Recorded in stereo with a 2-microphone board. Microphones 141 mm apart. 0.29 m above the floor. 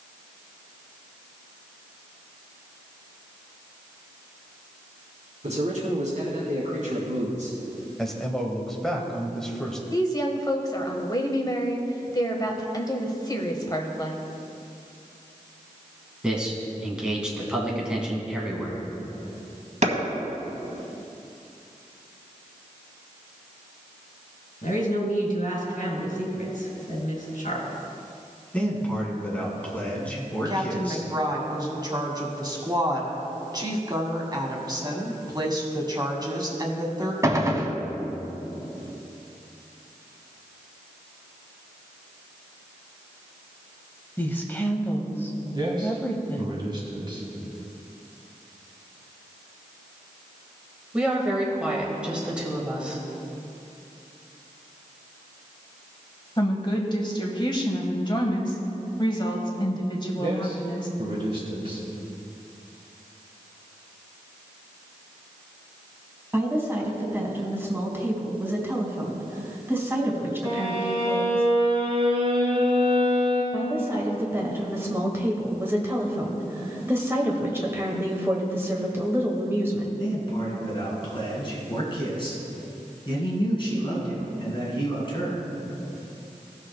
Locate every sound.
5.4 s a man speaking: 55° right (ahead or behind), 2 m
8.0 s a man speaking: 5° left (ahead or behind), 1.1 m
9.9 s a woman speaking: 30° left (ahead or behind), 1.0 m
16.2 s a man speaking: 5° right (ahead or behind), 2.0 m
19.8 s a clap: 55° right (ahead or behind), 1.9 m
24.6 s a woman speaking: 65° left (ahead or behind), 2.5 m
28.5 s a man speaking: 10° left (ahead or behind), 2.5 m
30.4 s a woman speaking: 30° right (ahead or behind), 1.7 m
37.2 s a gunshot: 25° right (ahead or behind), 0.8 m
44.2 s a woman speaking: 15° left (ahead or behind), 1.2 m
45.5 s a man speaking: 35° right (ahead or behind), 1.8 m
50.9 s a woman speaking: 5° right (ahead or behind), 1.5 m
56.4 s a woman speaking: 35° left (ahead or behind), 1.4 m
60.2 s a man speaking: 40° right (ahead or behind), 1.5 m
66.3 s a woman speaking: 15° right (ahead or behind), 2 m
70.4 s a violin: 40° right (ahead or behind), 2 m
73.5 s a woman speaking: 15° right (ahead or behind), 1.1 m
80.0 s a man speaking: 35° left (ahead or behind), 2.5 m